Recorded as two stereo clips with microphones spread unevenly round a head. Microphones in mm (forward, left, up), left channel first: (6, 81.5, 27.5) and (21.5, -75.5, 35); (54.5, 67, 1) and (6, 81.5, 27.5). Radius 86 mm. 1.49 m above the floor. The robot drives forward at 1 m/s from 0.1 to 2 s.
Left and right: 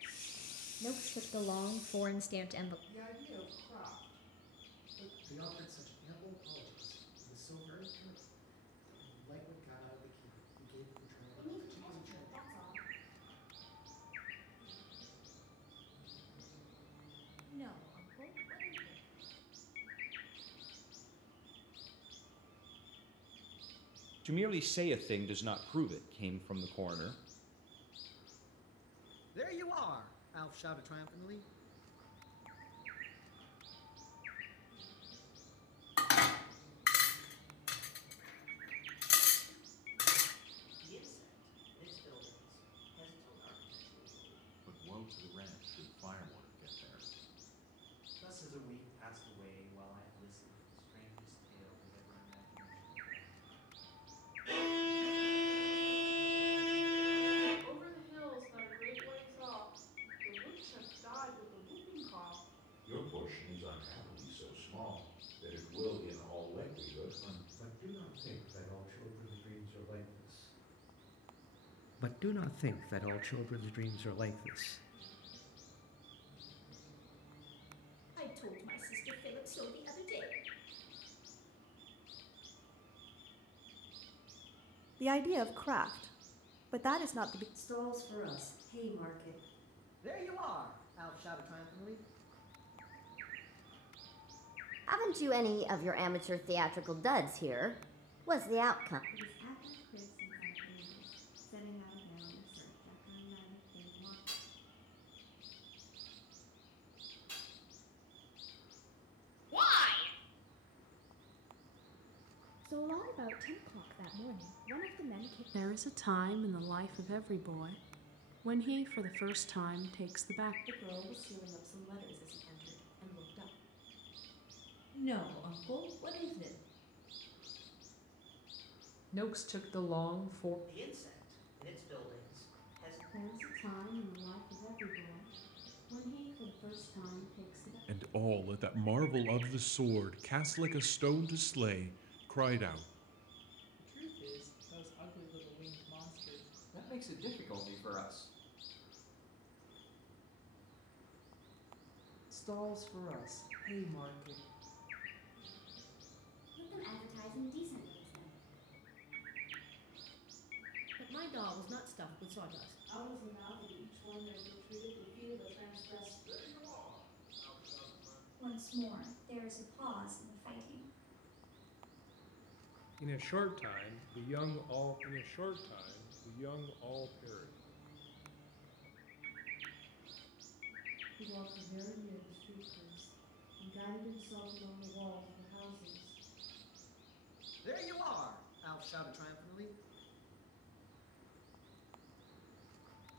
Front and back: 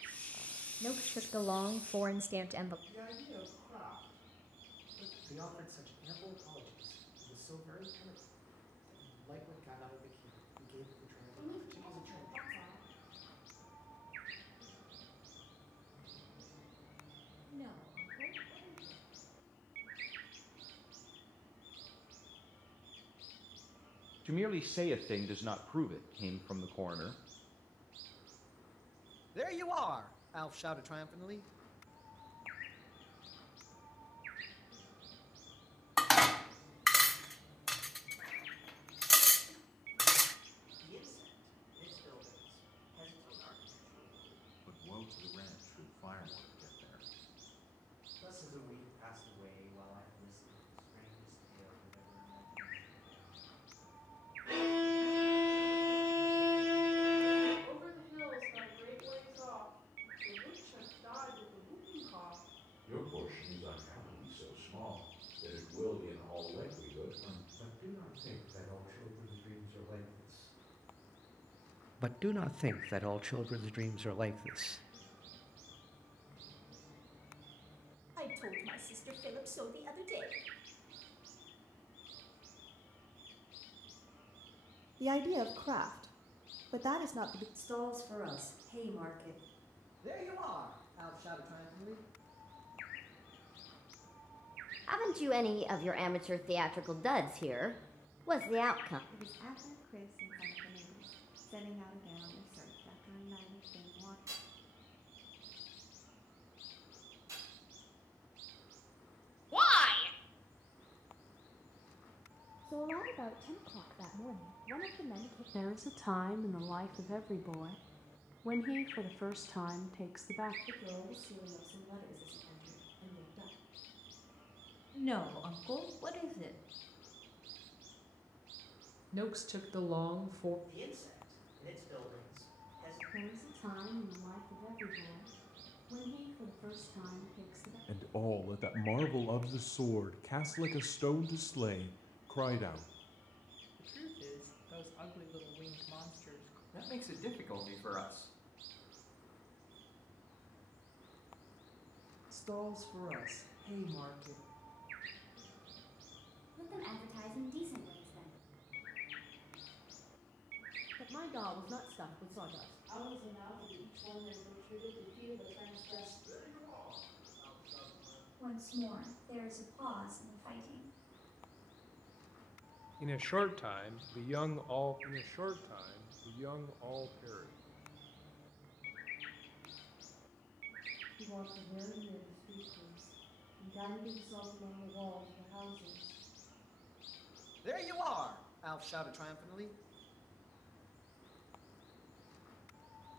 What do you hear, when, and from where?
0.8 s a woman speaking: 25° left, 1.2 m; by 2.8 s 105° left, 0.6 m
2.9 s a woman speaking: 160° left, 6.5 m
5.2 s a man speaking: 120° left, 4.5 m
11.4 s a woman speaking: 170° left, 7 m
17.5 s a woman speaking: 165° right, 2.5 m
24.2 s a man speaking: 140° right, 0.6 m
29.4 s a man speaking: 100° left, 0.7 m
36.0 s dishes clattering: 95° left, 0.6 m
40.8 s a man speaking: 155° left, 5.5 m
44.7 s a man speaking: 20° right, 1.6 m
48.2 s a man speaking: 175° right, 8 m
54.5 s a violin: 135° right, 5 m
57.6 s a woman speaking: 165° right, 6 m
62.9 s a man speaking: 155° right, 5.5 m
67.6 s a man speaking: 160° left, 7 m
72.0 s a man speaking: 90° left, 0.7 m
78.2 s a woman speaking: 130° left, 2 m
85.0 s a woman speaking: 165° right, 0.6 m
87.5 s a woman speaking: 120° left, 3.5 m
90.0 s a man speaking: 165° right, 1.9 m
94.9 s a woman speaking: 150° right, 0.5 m
99.1 s a woman speaking: 85° left, 2 m
104.3 s hammering: 175° left, 9 m
109.5 s a shout: 60° left, 2 m
112.6 s a woman speaking: 115° right, 0.6 m
115.5 s a woman speaking: 110° right, 0.6 m
120.7 s a woman speaking: 170° right, 2.5 m
124.9 s a woman speaking: 55° left, 2.5 m
129.1 s a woman speaking: 165° left, 1.4 m
130.7 s a man speaking: 175° left, 9 m
133.1 s a woman speaking: 155° left, 2 m
137.9 s a man speaking: 55° right, 0.5 m
143.8 s a woman speaking: 45° left, 2 m
146.7 s a man speaking: 30° left, 2.5 m
152.3 s a woman speaking: 165° left, 1.8 m
156.6 s a woman speaking: 120° left, 4 m
161.0 s a woman speaking: 130° right, 1.5 m
162.9 s a woman speaking: 135° right, 5 m
166.2 s a man speaking: 150° right, 7 m
168.4 s a woman speaking: 145° right, 7 m
173.0 s a man speaking: 70° left, 0.8 m
175.0 s a man speaking: 145° left, 0.7 m
181.2 s a woman speaking: 130° right, 2.5 m
187.6 s a man speaking: 80° left, 1.7 m